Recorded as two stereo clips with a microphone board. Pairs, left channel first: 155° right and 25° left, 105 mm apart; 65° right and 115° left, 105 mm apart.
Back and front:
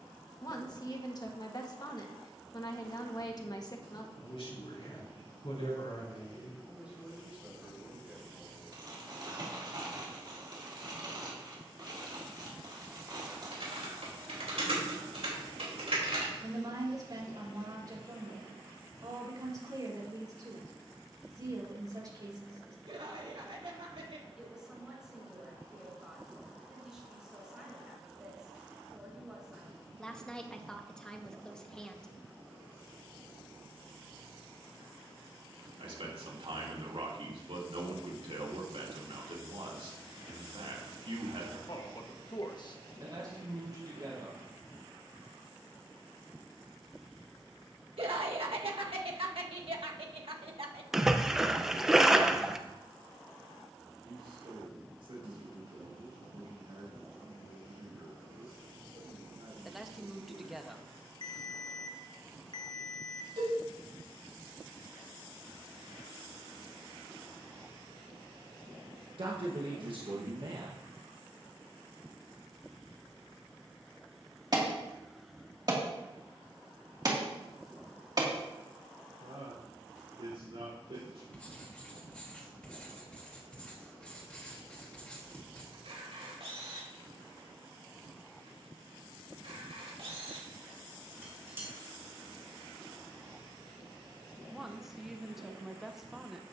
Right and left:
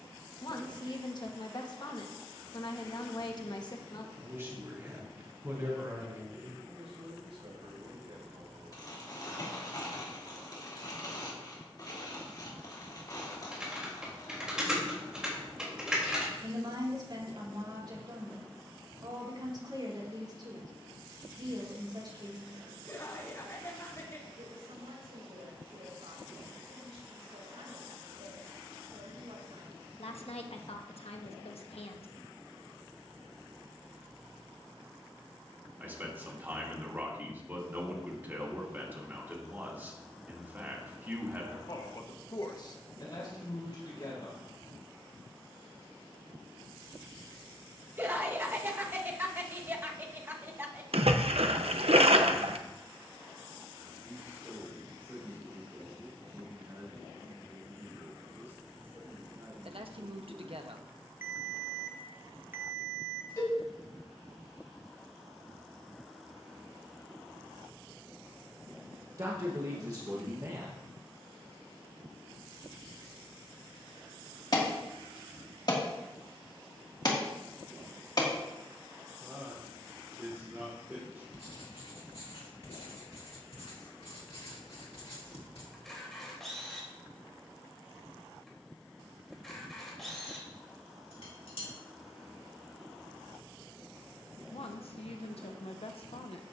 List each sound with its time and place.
0.4 s a woman speaking: 110° right, 1.4 m
4.2 s a man speaking: 175° left, 3.5 m
6.7 s a man speaking: 100° left, 5 m
8.7 s crumpling: 20° right, 3 m
13.5 s typing on a keyboard: 30° left, 3.5 m
16.4 s a woman speaking: 70° left, 3.5 m
22.9 s laughter: 5° right, 3 m
24.4 s a woman speaking: 105° left, 5.5 m
30.0 s a woman speaking: 75° right, 1.4 m
35.8 s a man speaking: 45° left, 2.5 m
41.7 s a man speaking: 115° right, 1.4 m
43.0 s a man speaking: 25° right, 4 m
48.0 s laughter: 45° left, 1.6 m
50.9 s a splash: 110° left, 0.7 m
54.0 s a man speaking: 45° left, 4 m
59.6 s a man speaking: 110° left, 1.0 m
61.2 s a ringtone: 175° left, 0.8 m
63.4 s a cowbell: 10° right, 4.5 m
69.2 s a man speaking: 60° left, 1.4 m
74.5 s an alarm: 25° right, 2.5 m
79.2 s a man speaking: 40° left, 3.5 m
81.3 s writing: 80° right, 2.5 m
85.7 s a camera shutter: 20° left, 3.5 m
91.1 s dishes clattering: 45° right, 4 m
94.5 s a woman speaking: 65° right, 0.8 m